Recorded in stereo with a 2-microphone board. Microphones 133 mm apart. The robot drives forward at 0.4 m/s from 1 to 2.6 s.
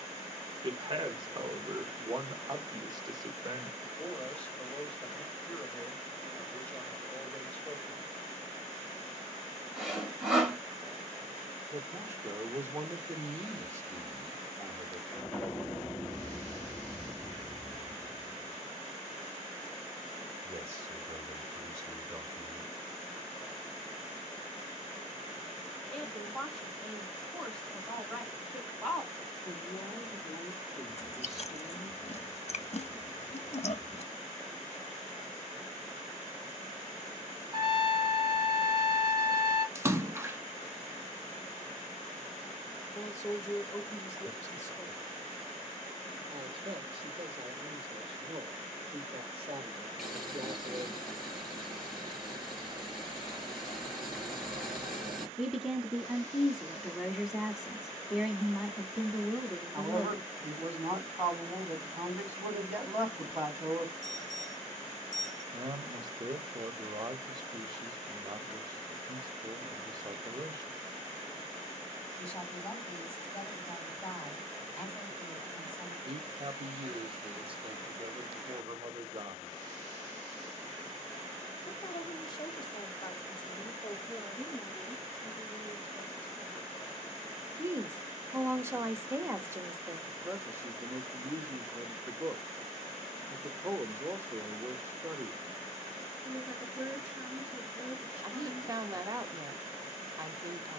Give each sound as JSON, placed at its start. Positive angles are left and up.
{"t": 0.6, "sound": "a man speaking", "side_deg": -40, "distance_m": 1.1}
{"t": 3.8, "sound": "a man speaking", "side_deg": 10, "distance_m": 1.7}
{"t": 9.8, "sound": "sawing", "side_deg": -5, "distance_m": 1.9}
{"t": 11.7, "sound": "a man speaking", "side_deg": -15, "distance_m": 1.3}
{"t": 15.1, "sound": "an explosion", "side_deg": 15, "distance_m": 2.5}
{"t": 20.4, "sound": "a man speaking", "side_deg": -20, "distance_m": 2.5}
{"t": 25.9, "sound": "a woman speaking", "side_deg": 5, "distance_m": 3.5}
{"t": 29.4, "sound": "a woman speaking", "side_deg": -5, "distance_m": 3.5}
{"t": 30.9, "sound": "chewing", "side_deg": 50, "distance_m": 0.5}
{"t": 37.5, "sound": "a trumpet", "side_deg": -35, "distance_m": 1.1}
{"t": 39.8, "sound": "a splash", "side_deg": -20, "distance_m": 0.8}
{"t": 42.9, "sound": "a man speaking", "side_deg": 20, "distance_m": 0.9}
{"t": 46.3, "sound": "a man speaking", "side_deg": -45, "distance_m": 1.2}
{"t": 50.0, "sound": "boiling", "side_deg": -5, "distance_m": 2.5}
{"t": 55.4, "sound": "a woman speaking", "side_deg": 0, "distance_m": 0.9}
{"t": 59.7, "sound": "a man speaking", "side_deg": -10, "distance_m": 3.5}
{"t": 64.0, "sound": "an alarm", "side_deg": -25, "distance_m": 2.5}
{"t": 65.5, "sound": "a man speaking", "side_deg": -35, "distance_m": 0.8}
{"t": 72.2, "sound": "a woman speaking", "side_deg": 10, "distance_m": 4.0}
{"t": 76.0, "sound": "a man speaking", "side_deg": -40, "distance_m": 0.9}
{"t": 81.7, "sound": "a woman speaking", "side_deg": 35, "distance_m": 0.9}
{"t": 84.1, "sound": "a woman speaking", "side_deg": 25, "distance_m": 3.0}
{"t": 87.6, "sound": "a woman speaking", "side_deg": -20, "distance_m": 0.7}
{"t": 90.1, "sound": "a man speaking", "side_deg": -15, "distance_m": 0.7}
{"t": 96.2, "sound": "a woman speaking", "side_deg": -10, "distance_m": 3.5}
{"t": 98.2, "sound": "a woman speaking", "side_deg": -25, "distance_m": 0.7}